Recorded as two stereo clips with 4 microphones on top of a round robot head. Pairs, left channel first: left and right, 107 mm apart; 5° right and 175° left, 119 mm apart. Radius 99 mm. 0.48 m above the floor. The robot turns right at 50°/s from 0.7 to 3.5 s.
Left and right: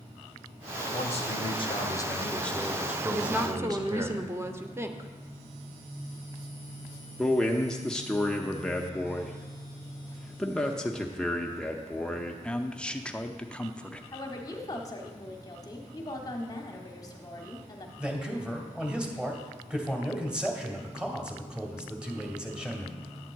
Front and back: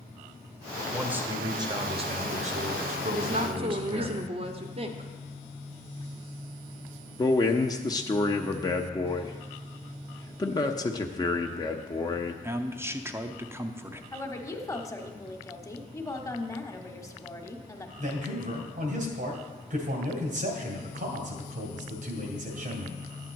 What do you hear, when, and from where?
0.9 s a man speaking: 90° left, 1.7 m; by 4.1 s 140° right, 1.7 m
3.1 s a woman speaking: 175° right, 1.2 m; by 5.1 s 155° right, 1.2 m
7.2 s a man speaking: 15° left, 0.8 m
12.4 s a man speaking: 155° left, 0.7 m
14.1 s a woman speaking: 50° left, 1.4 m
18.0 s a man speaking: 170° right, 2.5 m